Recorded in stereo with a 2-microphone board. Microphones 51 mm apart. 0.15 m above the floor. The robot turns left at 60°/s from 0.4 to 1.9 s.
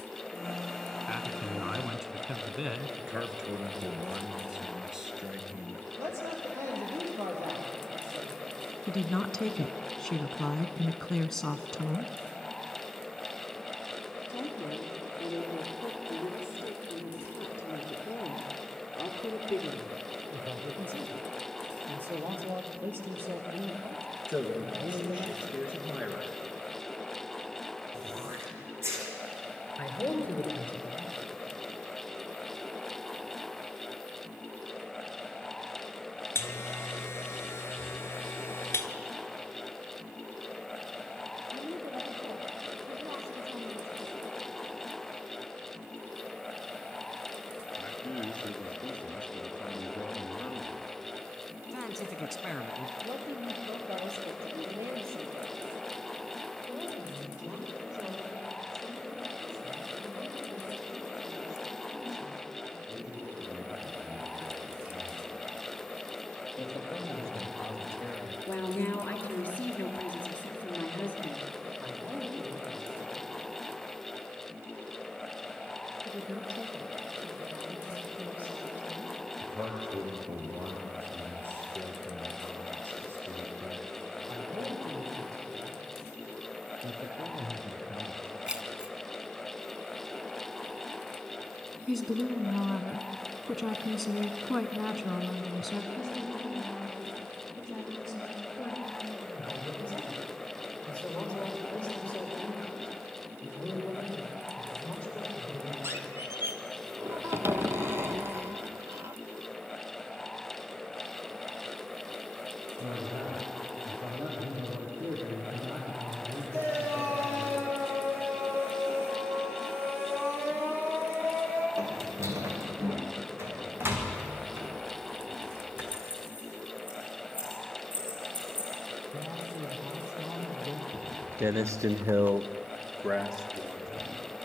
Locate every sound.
1.1 s a man speaking: 10° left (ahead or behind), 1.1 m; by 2.9 s 10° right (ahead or behind), 1.1 m
3.0 s a man speaking: 10° right (ahead or behind), 1.8 m
6.0 s a man speaking: 75° right (ahead or behind), 5.5 m
8.9 s a woman speaking: 10° left (ahead or behind), 1.0 m
14.3 s a woman speaking: 45° left (ahead or behind), 1.9 m
20.3 s a man speaking: 45° right (ahead or behind), 2.5 m
24.3 s a man speaking: 15° right (ahead or behind), 2.5 m
27.9 s throat clearing: 60° right (ahead or behind), 4 m
29.8 s a man speaking: 35° left (ahead or behind), 2.5 m
36.4 s a buzzer: 55° left (ahead or behind), 1.6 m
41.5 s a woman speaking: 70° right (ahead or behind), 3.5 m
47.8 s a man speaking: 25° left (ahead or behind), 1.5 m
51.7 s a man speaking: 5° left (ahead or behind), 1.0 m
53.0 s a woman speaking: 55° right (ahead or behind), 3 m
56.7 s a woman speaking: 15° right (ahead or behind), 7.5 m
62.9 s a man speaking: 10° right (ahead or behind), 8.5 m
66.6 s a man speaking: 15° left (ahead or behind), 4.5 m
68.5 s a woman speaking: 30° left (ahead or behind), 3 m
71.8 s a man speaking: 25° right (ahead or behind), 8 m
76.0 s a woman speaking: 30° right (ahead or behind), 5.5 m
79.4 s a man speaking: 50° right (ahead or behind), 3.5 m
84.3 s a man speaking: 80° right, 7.5 m
86.8 s a man speaking: 50° right (ahead or behind), 2.5 m
88.5 s keys jangling: 20° right (ahead or behind), 1.1 m
91.9 s a woman speaking: centre (ahead or behind), 1.2 m
96.0 s a woman speaking: 10° left (ahead or behind), 7.5 m
99.3 s a man speaking: 20° left (ahead or behind), 8 m
105.8 s a squeak: 55° right (ahead or behind), 1.0 m
112.8 s a man speaking: 50° right (ahead or behind), 5.5 m
116.5 s a shout: 55° right (ahead or behind), 7 m
121.8 s footsteps: 80° right, 4.5 m; by 125.8 s 25° right (ahead or behind), 6 m
125.9 s keys jangling: 35° right (ahead or behind), 8 m
129.1 s a man speaking: 15° right (ahead or behind), 3.5 m
130.9 s footsteps: 35° right (ahead or behind), 1.7 m; by 134.1 s centre (ahead or behind), 3.5 m